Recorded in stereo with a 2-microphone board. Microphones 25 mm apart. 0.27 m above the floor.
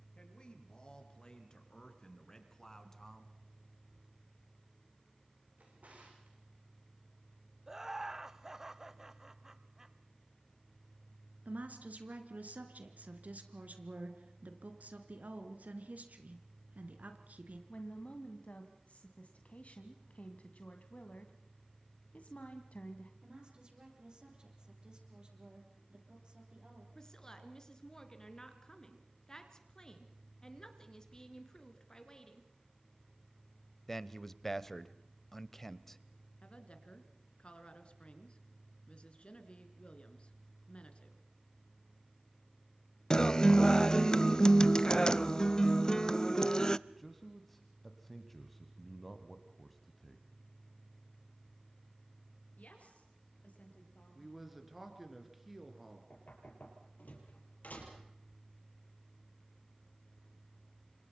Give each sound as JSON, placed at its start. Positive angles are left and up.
{"t": 0.1, "sound": "a man speaking", "side_deg": 35, "distance_m": 5.5}
{"t": 5.6, "sound": "a drawer", "side_deg": -60, "distance_m": 6.5}
{"t": 7.7, "sound": "laughter", "side_deg": -15, "distance_m": 1.1}
{"t": 11.4, "sound": "a woman speaking", "side_deg": -70, "distance_m": 3.0}
{"t": 17.7, "sound": "a woman speaking", "side_deg": 55, "distance_m": 1.8}
{"t": 23.2, "sound": "a woman speaking", "side_deg": -35, "distance_m": 7.5}
{"t": 26.9, "sound": "a woman speaking", "side_deg": 25, "distance_m": 3.0}
{"t": 33.9, "sound": "a man speaking", "side_deg": 10, "distance_m": 1.0}
{"t": 36.4, "sound": "a woman speaking", "side_deg": 40, "distance_m": 3.0}
{"t": 43.1, "sound": "a guitar", "side_deg": 25, "distance_m": 0.5}
{"t": 46.9, "sound": "a man speaking", "side_deg": 5, "distance_m": 1.8}
{"t": 52.6, "sound": "a woman speaking", "side_deg": 65, "distance_m": 7.0}
{"t": 54.1, "sound": "a man speaking", "side_deg": -5, "distance_m": 4.0}
{"t": 56.1, "sound": "knocking", "side_deg": 75, "distance_m": 6.0}